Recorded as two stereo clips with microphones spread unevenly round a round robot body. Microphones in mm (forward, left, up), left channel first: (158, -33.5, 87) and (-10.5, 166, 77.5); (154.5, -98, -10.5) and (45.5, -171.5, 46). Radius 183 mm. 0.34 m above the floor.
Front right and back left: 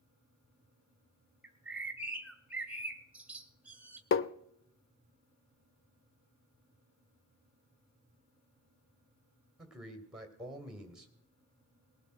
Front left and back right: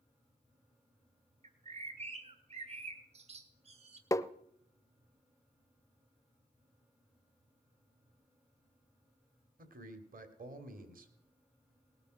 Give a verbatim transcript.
Agreed, by all means.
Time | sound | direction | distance
1.4 | a bird | 155° right | 1.4 m
4.1 | tapping | 15° right | 0.7 m
9.6 | a man speaking | 145° right | 1.9 m